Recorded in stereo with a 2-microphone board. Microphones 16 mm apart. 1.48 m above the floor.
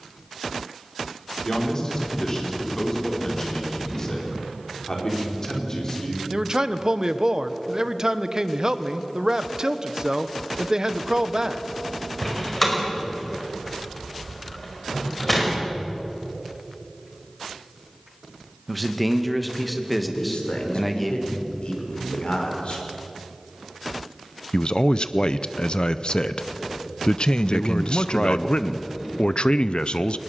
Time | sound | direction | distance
1.4 | a man speaking | 35° left (ahead or behind) | 5 m
6.3 | a man speaking | 40° right (ahead or behind) | 1.1 m
12.2 | a door slam | 10° left (ahead or behind) | 5 m
18.7 | a man speaking | 5° left (ahead or behind) | 2 m
20.1 | a man speaking | 75° left (ahead or behind) | 5 m
24.5 | a man speaking | 60° left (ahead or behind) | 0.6 m
27.5 | a man speaking | 75° left (ahead or behind) | 0.6 m